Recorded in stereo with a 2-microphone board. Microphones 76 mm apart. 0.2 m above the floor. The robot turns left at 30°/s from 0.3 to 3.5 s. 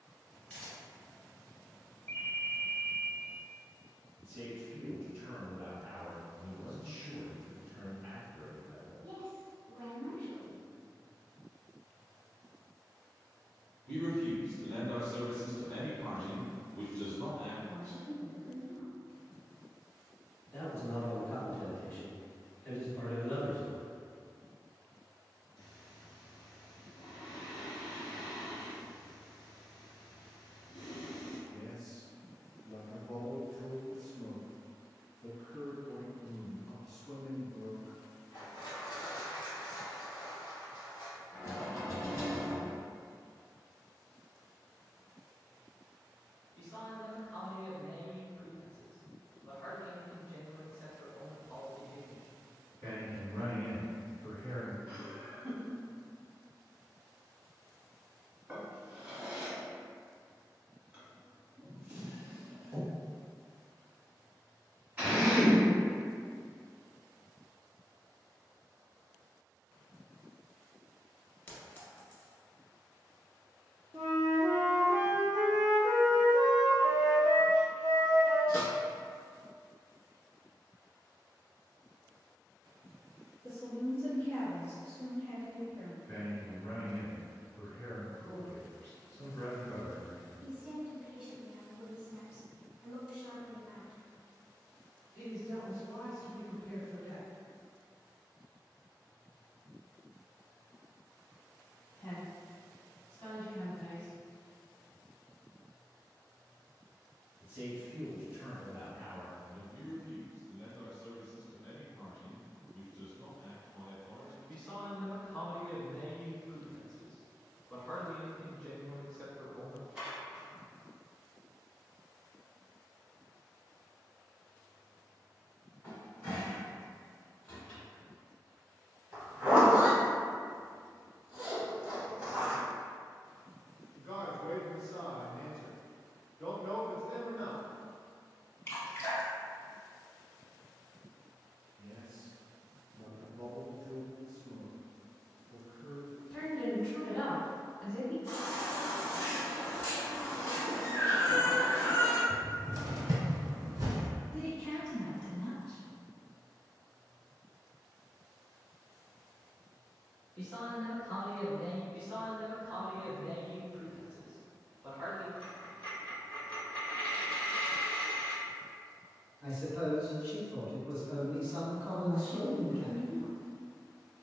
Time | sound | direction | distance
0.5 | a camera shutter | 15° left (ahead or behind) | 1.6 m
2.1 | a ringtone | 60° left | 0.6 m
4.2 | a man speaking | 20° right (ahead or behind) | 1.4 m
9.0 | a woman speaking | 20° left (ahead or behind) | 1.4 m
13.9 | a man speaking | 15° left (ahead or behind) | 1.4 m
17.7 | a woman speaking | 15° left (ahead or behind) | 1.7 m
20.5 | a man speaking | 30° left (ahead or behind) | 1.1 m
25.6 | breathing | 75° left (ahead or behind) | 0.6 m
31.5 | a man speaking | 5° left (ahead or behind) | 1.0 m
38.3 | crushing | 80° left | 0.9 m
41.3 | knocking | 40° left (ahead or behind) | 1.7 m
46.5 | a man speaking | 25° left (ahead or behind) | 1.5 m
52.8 | a man speaking | 35° left (ahead or behind) | 1.4 m
54.9 | laughter | 5° right (ahead or behind) | 1.9 m
58.5 | a drawer | 20° right (ahead or behind) | 1.1 m
65.0 | a drill | 20° right (ahead or behind) | 1.5 m
71.5 | a clink | 30° left (ahead or behind) | 0.7 m
73.9 | a flute | 10° right (ahead or behind) | 0.7 m
78.5 | a snare drum | 35° left (ahead or behind) | 0.7 m
83.4 | a woman speaking | 35° left (ahead or behind) | 1.4 m
86.1 | a man speaking | 30° left (ahead or behind) | 1.5 m
90.4 | a woman speaking | 15° right (ahead or behind) | 1.0 m
95.2 | a woman speaking | 25° left (ahead or behind) | 1.4 m
102.0 | a woman speaking | 25° left (ahead or behind) | 1.2 m
107.4 | a man speaking | 20° right (ahead or behind) | 1.3 m
109.7 | a man speaking | 10° left (ahead or behind) | 1.4 m
114.5 | a man speaking | 10° left (ahead or behind) | 1.3 m
120.0 | dishes clattering | 10° right (ahead or behind) | 1.0 m
125.8 | a cupboard door | 25° left (ahead or behind) | 1.2 m
129.1 | a zipper | 15° right (ahead or behind) | 0.9 m
133.9 | a man speaking | 30° left (ahead or behind) | 1.5 m
138.7 | dripping | 35° left (ahead or behind) | 0.5 m
141.8 | a man speaking | 25° right (ahead or behind) | 1.3 m
146.3 | a woman speaking | 10° left (ahead or behind) | 1.4 m
148.3 | a baby crying | 35° left (ahead or behind) | 1.4 m
152.3 | a cupboard door | 55° right (ahead or behind) | 0.7 m
154.3 | a woman speaking | 15° left (ahead or behind) | 1.2 m
160.4 | a man speaking | 20° left (ahead or behind) | 1.6 m
161.9 | a man speaking | 20° right (ahead or behind) | 1.4 m
165.4 | a dropped coin | 20° left (ahead or behind) | 0.6 m
169.4 | a man speaking | 20° right (ahead or behind) | 1.6 m
172.0 | a woman speaking | 15° left (ahead or behind) | 1.0 m